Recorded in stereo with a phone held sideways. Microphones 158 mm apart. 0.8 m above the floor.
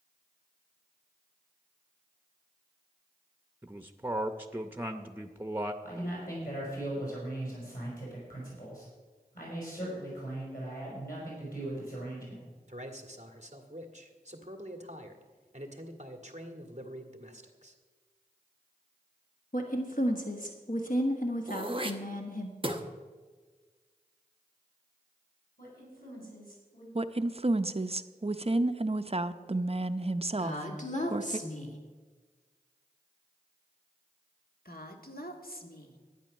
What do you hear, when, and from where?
3.6 s a man speaking: 15° right (ahead or behind), 0.6 m
5.8 s a man speaking: 65° left (ahead or behind), 5 m
12.7 s a man speaking: 45° right (ahead or behind), 1.7 m
19.5 s a woman speaking: 55° left (ahead or behind), 1.3 m
21.5 s throat clearing: 35° right (ahead or behind), 0.9 m
25.6 s a woman speaking: 65° left (ahead or behind), 6.5 m
26.9 s a woman speaking: 40° right (ahead or behind), 0.5 m
30.4 s a woman speaking: 50° left (ahead or behind), 1.9 m
34.6 s a woman speaking: 70° left (ahead or behind), 1.7 m